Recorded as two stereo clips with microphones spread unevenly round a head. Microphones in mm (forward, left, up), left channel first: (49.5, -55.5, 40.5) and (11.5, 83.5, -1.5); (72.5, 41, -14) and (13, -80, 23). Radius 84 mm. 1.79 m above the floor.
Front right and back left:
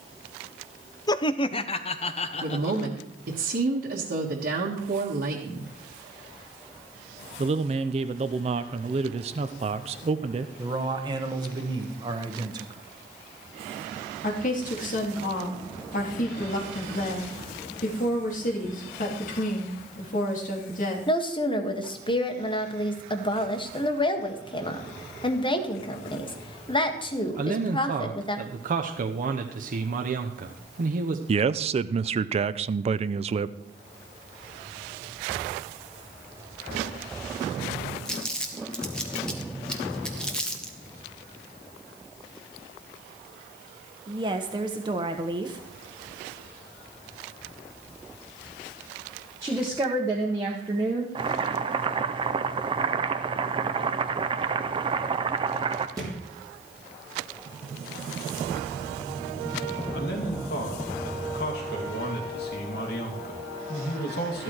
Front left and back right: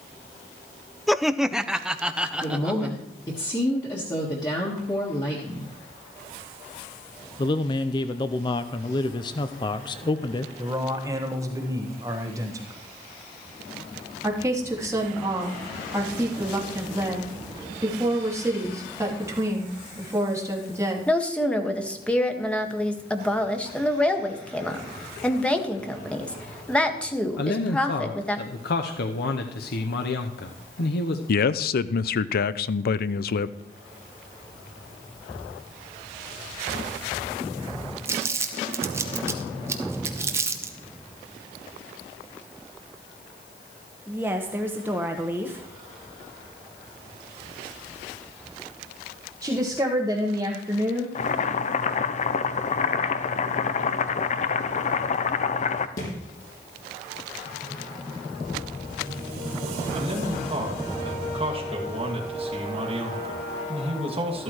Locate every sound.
1.1 s laughter: 40° right, 0.5 m
2.4 s a woman speaking: 135° left, 1.5 m
7.4 s a man speaking: 115° left, 0.6 m
10.6 s a man speaking: straight behind, 1.1 m
14.2 s a woman speaking: 50° right, 3 m
21.1 s a woman speaking: 20° right, 1.7 m
27.4 s a man speaking: 70° left, 0.9 m
31.3 s a man speaking: 50° left, 0.5 m
38.0 s crumpling: 130° right, 0.8 m
44.1 s a woman speaking: straight behind, 1.1 m
49.4 s a woman speaking: 175° right, 1.2 m
51.1 s boiling: 45° left, 0.7 m
56.0 s a thud: 35° left, 4.5 m
59.9 s a man speaking: 75° right, 2.5 m